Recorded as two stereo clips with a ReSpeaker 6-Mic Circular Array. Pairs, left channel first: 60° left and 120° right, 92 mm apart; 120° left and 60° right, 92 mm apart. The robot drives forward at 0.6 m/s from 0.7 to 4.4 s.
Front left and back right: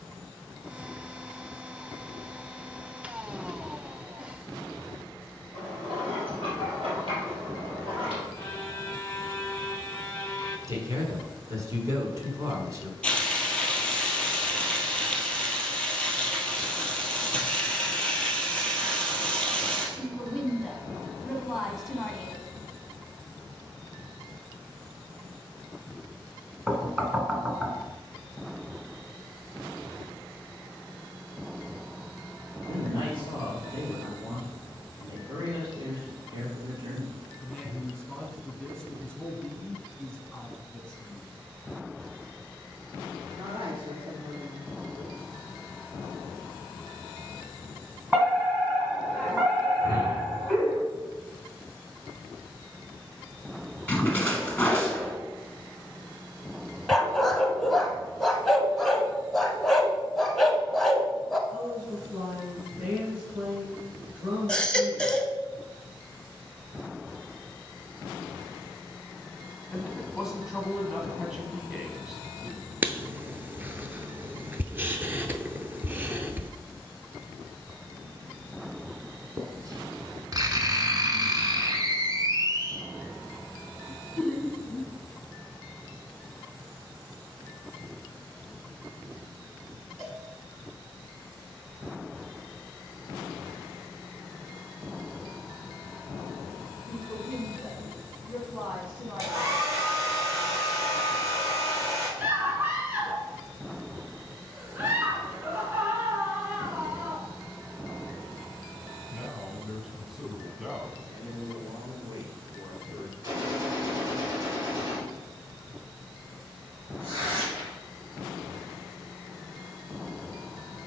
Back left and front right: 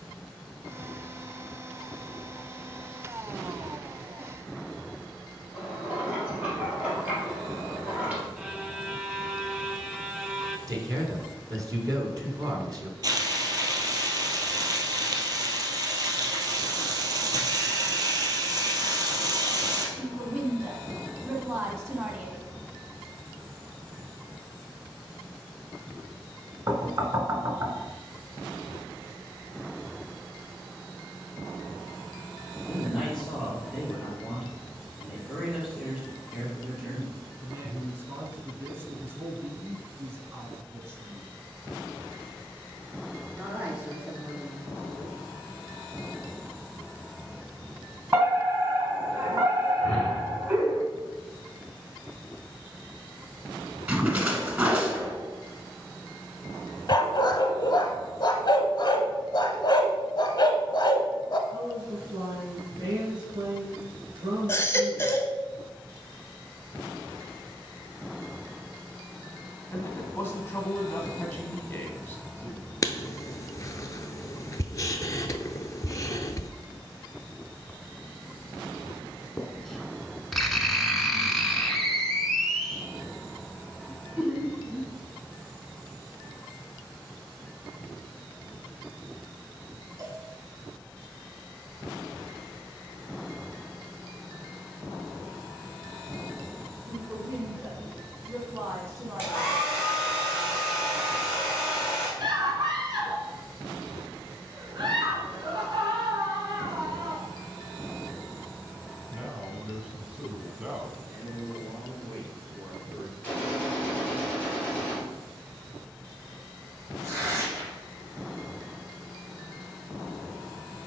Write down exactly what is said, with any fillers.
Take care though, lest you go too far with your For Windsor, replied Thenardier. When the night saw that they were not wanted, they hurried upstairs to prepare for their journey. The man who started the race with his whole being is our destiny. All right, so let's have another one. And if it wasn't trouble enough catching the eggs, For Windsor, replied Thenardier. Now there's considerable doubt. And there is a long wait for a third.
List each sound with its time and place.
5.5 s dishes clattering: 135° right, 3.5 m
8.4 s a violin: 10° left, 0.9 m
10.7 s a man speaking: 80° right, 1.7 m
13.0 s frying: 20° right, 2.5 m
20.0 s a woman speaking: 35° right, 1.5 m
26.7 s knocking: 40° right, 1.4 m
32.7 s a man speaking: 155° right, 4 m
37.4 s a man speaking: 20° right, 1.6 m
43.3 s a man speaking: 125° right, 2.5 m
48.1 s a fire alarm: 45° right, 2.5 m
49.8 s a whoosh: 165° right, 1.6 m
53.9 s a splash: 5° right, 1.1 m
56.9 s a dog barking: 145° left, 1.0 m
61.5 s a woman speaking: 45° right, 2.5 m
64.5 s a baby crying: 125° left, 0.9 m
69.7 s a man speaking: 160° left, 1.7 m
72.8 s writing: 175° left, 0.6 m
77.7 s writing: 155° right, 1.1 m
83.9 s laughter: straight ahead, 1.2 m
90.0 s a cowbell: 25° right, 3 m
96.9 s a woman speaking: 55° right, 1.1 m
99.2 s a hair dryer: 175° right, 3.5 m
102.2 s a scream: 60° right, 1.6 m
109.1 s a man speaking: 40° right, 1.0 m
111.1 s a man speaking: 90° right, 3 m
113.2 s a gunshot: 170° right, 3 m
117.0 s tearing paper: 115° right, 3.5 m